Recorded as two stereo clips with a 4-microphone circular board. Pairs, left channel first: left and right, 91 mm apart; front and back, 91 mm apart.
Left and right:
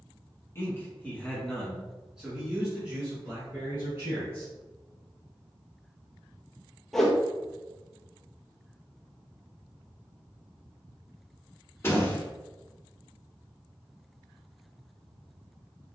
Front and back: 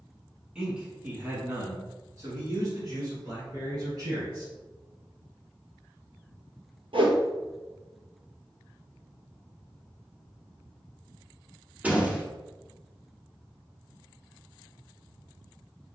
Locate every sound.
0.6 s a man speaking: 110° left, 1.2 m; by 4.5 s 145° right, 2.5 m
6.9 s a whoosh: 175° left, 0.7 m
11.8 s a door slam: 125° left, 0.9 m